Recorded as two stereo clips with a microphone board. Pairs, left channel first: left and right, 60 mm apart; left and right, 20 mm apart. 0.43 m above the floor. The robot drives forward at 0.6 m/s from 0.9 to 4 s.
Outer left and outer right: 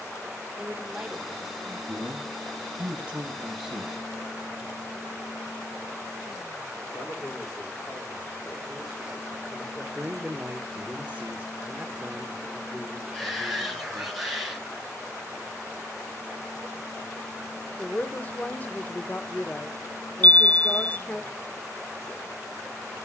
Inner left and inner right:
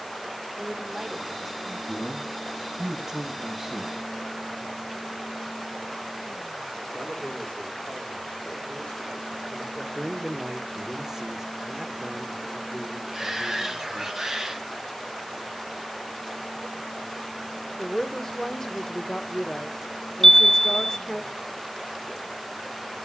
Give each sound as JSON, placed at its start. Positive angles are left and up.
{"t": 0.6, "sound": "a woman speaking", "side_deg": -15, "distance_m": 0.7}
{"t": 1.9, "sound": "a man speaking", "side_deg": -25, "distance_m": 3.5}
{"t": 6.9, "sound": "a man speaking", "side_deg": 80, "distance_m": 10.0}
{"t": 9.9, "sound": "a man speaking", "side_deg": -20, "distance_m": 1.0}
{"t": 13.1, "sound": "a shout", "side_deg": 0, "distance_m": 5.5}
{"t": 17.8, "sound": "a woman speaking", "side_deg": 25, "distance_m": 0.9}
{"t": 20.2, "sound": "a chime", "side_deg": 25, "distance_m": 0.8}